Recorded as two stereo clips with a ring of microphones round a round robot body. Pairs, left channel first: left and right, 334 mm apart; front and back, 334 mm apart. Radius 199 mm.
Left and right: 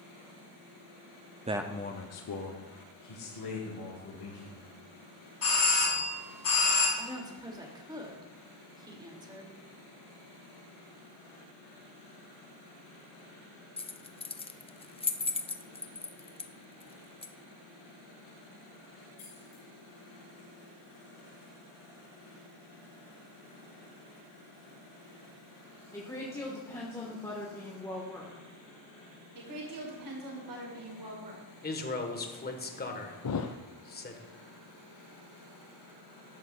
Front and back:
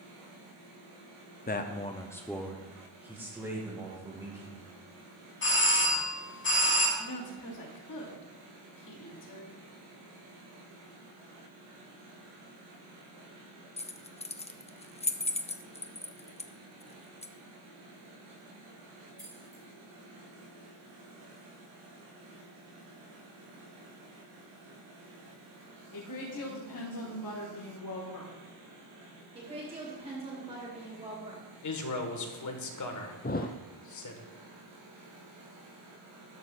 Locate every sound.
1.5 s a man speaking: 35° right, 0.7 m; by 4.6 s 100° left, 3.5 m
5.4 s a doorbell: 50° left, 4 m
7.0 s a woman speaking: 15° right, 2.5 m
13.8 s keys jangling: 40° left, 0.7 m
19.2 s keys jangling: 100° left, 5 m
25.9 s a woman speaking: 10° left, 1.7 m
29.3 s a woman speaking: 105° right, 2.0 m
31.6 s a man speaking: 30° left, 1.6 m
33.2 s a thud: 60° left, 0.9 m